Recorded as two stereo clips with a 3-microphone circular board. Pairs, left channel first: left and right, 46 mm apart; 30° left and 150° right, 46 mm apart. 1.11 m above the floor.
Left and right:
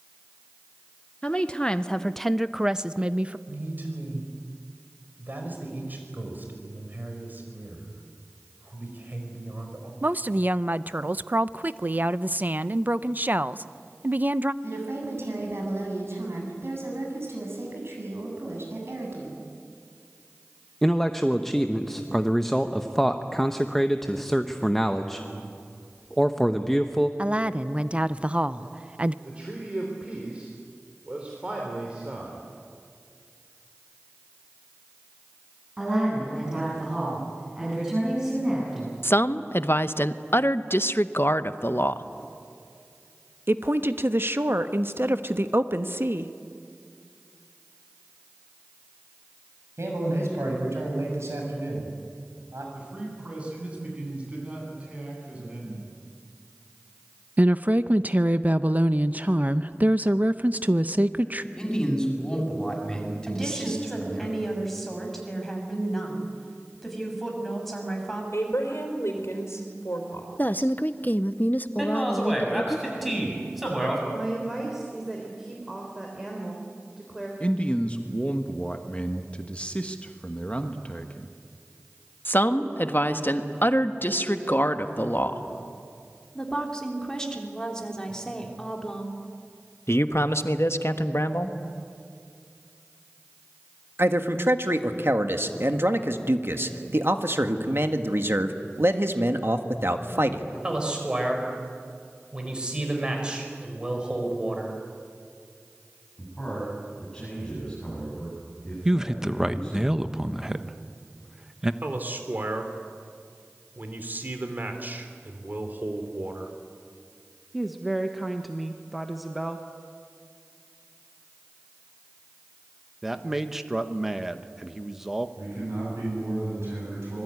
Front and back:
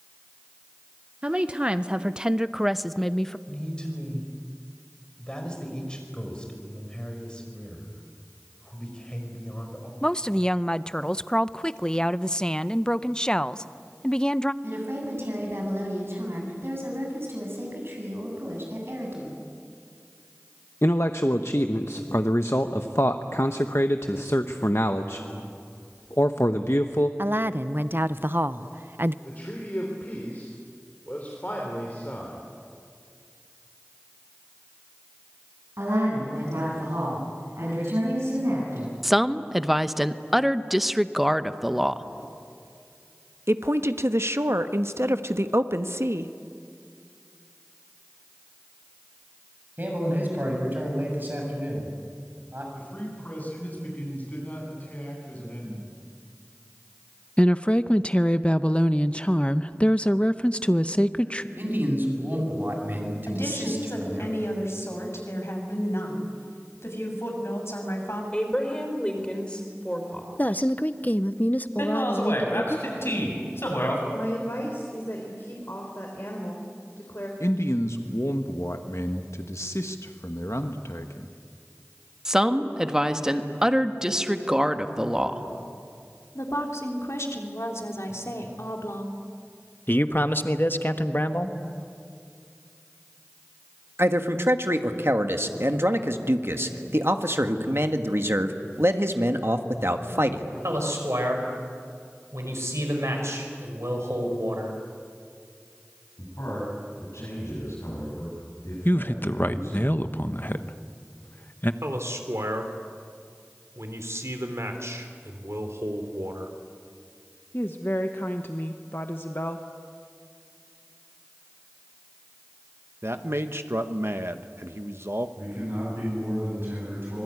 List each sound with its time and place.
1.2 s a woman speaking: 150° left, 1.0 m; by 3.4 s 50° right, 0.7 m
3.5 s a man speaking: 45° right, 5.5 m
10.0 s a woman speaking: 45° right, 0.6 m
14.6 s a woman speaking: 120° right, 8 m
20.8 s a man speaking: 5° left, 0.9 m
27.2 s a woman speaking: 145° right, 0.7 m
29.2 s a man speaking: 25° right, 4 m
35.8 s a woman speaking: 170° right, 8.5 m
39.0 s a woman speaking: 120° left, 0.8 m
43.5 s a woman speaking: 125° right, 1.1 m
49.8 s a man speaking: 105° right, 7.5 m
52.7 s a man speaking: 30° right, 9 m
57.4 s a woman speaking: 40° right, 0.6 m
61.6 s a man speaking: 165° left, 7 m
63.3 s a woman speaking: 5° left, 6 m
68.3 s a woman speaking: 95° left, 4.5 m
70.4 s a woman speaking: 60° left, 0.7 m
71.8 s a man speaking: 5° right, 7.5 m
74.1 s a woman speaking: 10° right, 3.5 m
77.4 s a man speaking: 25° left, 1.3 m
82.2 s a woman speaking: 130° left, 1.5 m
86.3 s a woman speaking: 15° left, 3.5 m
89.9 s a man speaking: 70° left, 1.3 m
94.0 s a man speaking: 120° right, 1.6 m
100.6 s a man speaking: 160° right, 6 m
106.2 s a man speaking: 15° left, 8 m
108.8 s a man speaking: 15° right, 1.1 m
111.8 s a man speaking: 140° right, 3.5 m
117.5 s a woman speaking: 5° right, 1.3 m
123.0 s a man speaking: 175° right, 1.2 m
125.4 s a man speaking: 115° right, 9.5 m